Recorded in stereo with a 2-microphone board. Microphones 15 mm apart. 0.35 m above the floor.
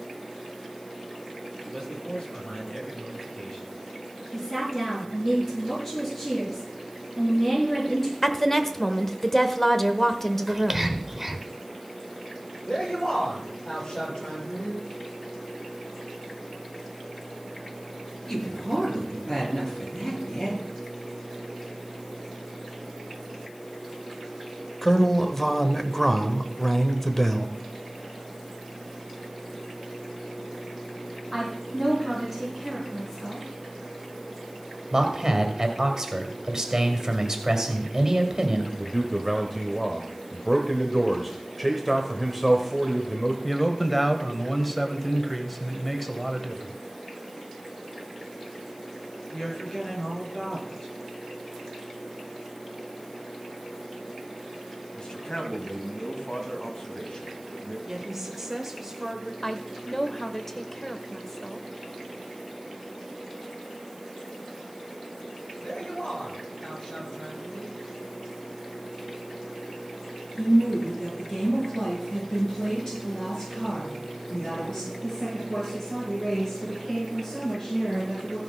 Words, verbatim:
He was the force behind every notification. He sat down amid tumultuous cheers, and the man who had inter- At the next moment, the deaf lodger walked into the room. There you are, Alf shouted triumphantly. You can hardly be bad enough for that, yet. Colonel von Grom rang the bell. I know how to take care of myself. Mop had, at Oxford, abstained from expressing any opinion. The Duke of Valentinois broke into doors, chased out for himself forty of the most... You've opened out on the one-seventh increase, and it makes a lot of difference. You're forgetting all about it. Mister Campbell made no farther observation. Yet his success was far greater. I know how to take care of myself. There you are, Count Champagny. He knew that the game of life had been played to the last card, and that it was the second voice was slightly raised, but it came from so much nearer that it looked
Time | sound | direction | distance
1.6 | a man speaking | 45° left (ahead or behind) | 6.5 m
4.3 | a woman speaking | 25° left (ahead or behind) | 6 m
8.2 | a woman speaking | 20° left (ahead or behind) | 0.9 m
10.5 | whispering | 10° right (ahead or behind) | 0.8 m
12.7 | a man speaking | 55° left (ahead or behind) | 7.5 m
18.3 | a man speaking | 30° left (ahead or behind) | 7 m
24.8 | a man speaking | 15° left (ahead or behind) | 1.2 m
31.3 | a woman speaking | 15° left (ahead or behind) | 3.5 m
34.9 | a man speaking | 35° right (ahead or behind) | 2.0 m
38.8 | a man speaking | 5° left (ahead or behind) | 1.2 m
43.4 | a man speaking | 10° left (ahead or behind) | 1.4 m
49.3 | a woman speaking | 30° left (ahead or behind) | 5.5 m
55.0 | a man speaking | 60° left (ahead or behind) | 2.5 m
57.9 | a woman speaking | 10° right (ahead or behind) | 1.3 m
59.4 | a woman speaking | 25° left (ahead or behind) | 0.9 m
65.6 | a man speaking | 60° left (ahead or behind) | 6.5 m
70.4 | a woman speaking | 40° left (ahead or behind) | 6 m
75.0 | a woman speaking | 20° left (ahead or behind) | 4.5 m